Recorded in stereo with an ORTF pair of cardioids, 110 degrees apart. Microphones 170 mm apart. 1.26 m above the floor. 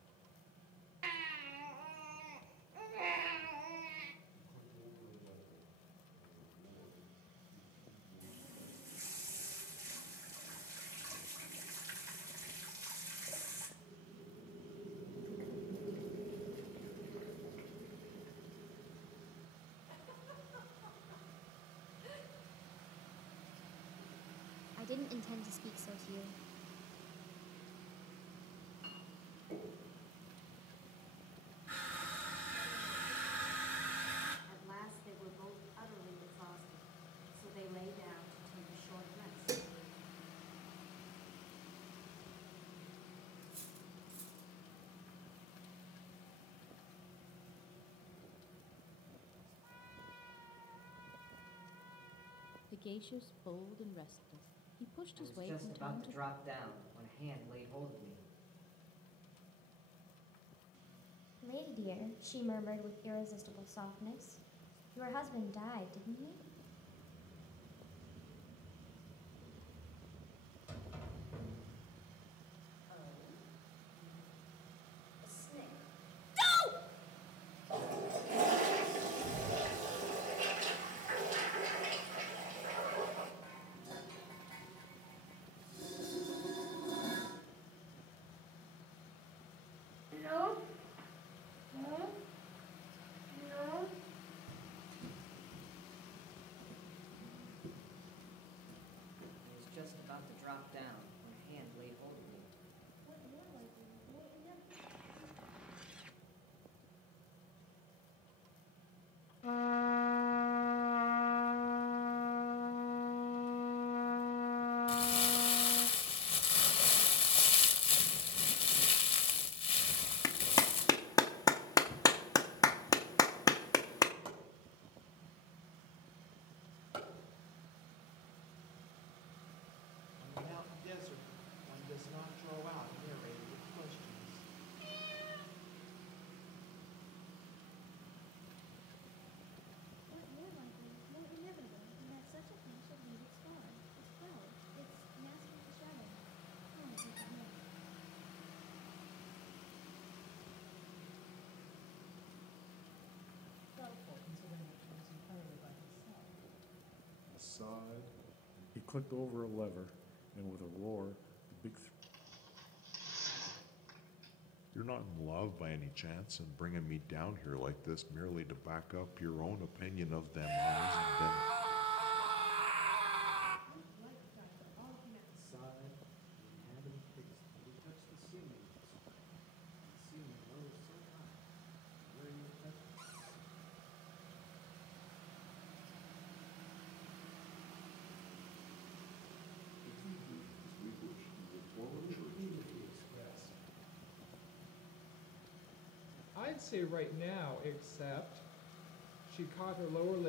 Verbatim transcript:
I didn't intend to speak so to you. At last they were both utterly exhausted, so they lay down to take a short rest. The gaseous, bold and restless, he pushed his way from time to time. I was just about to drop down when a hand laid hold of me. Lady dear, she murmured with irresistible softness, your husband died, didn't he? Oh. A snake. No! No. No. No. He was just about to drop down when a hand laid hold of me. Desert, one does not throw out narrated with questions. What more likely, more inevitable, than that such a thing should leave its star, its flower, its master of the shadow? Oh, I don't know. Doubtful, considering that she was entirely by himself. Aside, he clicked over a lever. And with a roar, the big th- You're not in love by any chance and bringing me down here like this merely to back up your own opinion of them eyes and then... Inside, the inhabitant takes to touch the ceiling. The ceiling rose so high, where you touch it. I'd say right now, except she caught her lower lip.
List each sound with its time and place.
1.0 s a baby crying: 65° right, 1.5 m
4.3 s a man speaking: 60° right, 6.5 m
8.2 s a running tap: 20° right, 4.5 m
13.8 s boiling: 55° right, 3.5 m
19.9 s a giggle: 60° right, 6.5 m
24.8 s a woman speaking: 20° right, 0.5 m
28.5 s a clink: 60° right, 4.5 m
31.7 s crushing: 10° right, 4.5 m
34.5 s a woman speaking: 10° right, 4.5 m
39.5 s dishes clattering: 20° right, 0.6 m
43.4 s cutlery clinking: 35° right, 2.0 m
49.6 s a trumpet: 25° right, 4.5 m
52.7 s a woman speaking: 30° left, 0.5 m
55.2 s a man speaking: 15° right, 4 m
61.4 s a woman speaking: 20° left, 1.4 m
66.6 s a sliding door: 10° right, 3 m
72.9 s a woman speaking: 65° right, 7.5 m
76.4 s a shout: straight ahead, 1.6 m
77.7 s a toilet flushing: 45° right, 1.9 m
83.4 s dishes clattering: 30° right, 4.5 m
90.1 s a child speaking: 10° right, 0.8 m
94.5 s footsteps: 50° right, 4 m
99.4 s a man speaking: 65° right, 1.8 m
103.0 s a woman speaking: 70° right, 6.5 m
104.7 s a whoosh: 5° right, 1.0 m
109.4 s a trumpet: 40° left, 1.0 m
114.9 s crumpling: 35° left, 1.0 m
120.2 s a clap: 20° left, 0.7 m
124.2 s chopping: 30° right, 3.5 m
130.2 s a man speaking: 50° right, 2.5 m
134.8 s a cat meowing: 25° right, 3 m
140.1 s a woman speaking: 55° right, 1.9 m
147.0 s a squeak: 25° left, 1.2 m
153.8 s a woman speaking: 20° left, 1.3 m
157.3 s a man speaking: 30° right, 1.4 m
158.8 s a man speaking: 15° left, 0.6 m
162.0 s tearing paper: 20° right, 4 m
164.8 s a man speaking: 60° left, 0.6 m
170.4 s a scream: 30° right, 1.5 m
173.7 s a woman speaking: 65° right, 7 m
175.3 s a man speaking: 20° right, 3 m
177.6 s a man speaking: 25° right, 2.5 m
183.0 s a cupboard door: 15° right, 3.5 m
189.8 s a man speaking: 55° right, 5 m
191.9 s a man speaking: 65° right, 4 m
196.3 s a woman speaking: 55° left, 0.8 m